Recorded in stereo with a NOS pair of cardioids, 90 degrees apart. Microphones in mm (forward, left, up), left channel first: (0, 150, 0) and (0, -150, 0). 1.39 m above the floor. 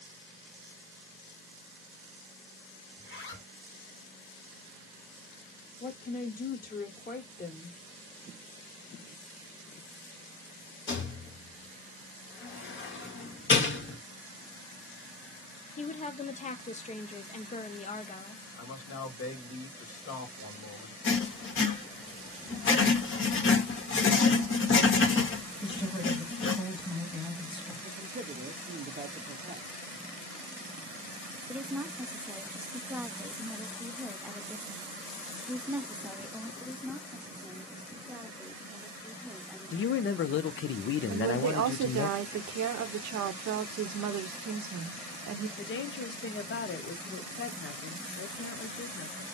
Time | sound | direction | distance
3.0 | a zipper | 40° left | 1.6 m
5.8 | a woman speaking | 30° left | 1.6 m
10.9 | a rattle | 40° left | 1.2 m
15.8 | a woman speaking | 25° left | 0.6 m
18.6 | a man speaking | 50° left | 1.6 m
21.1 | writing | 40° left | 1.2 m
25.6 | a woman speaking | 15° left | 1.9 m
27.9 | a man speaking | 25° right | 0.6 m
31.5 | a woman speaking | 5° right | 0.7 m
36.6 | a woman speaking | straight ahead | 0.9 m
39.7 | a man speaking | 45° left | 0.5 m
41.1 | a woman speaking | 65° right | 0.8 m
45.6 | a woman speaking | 40° left | 0.7 m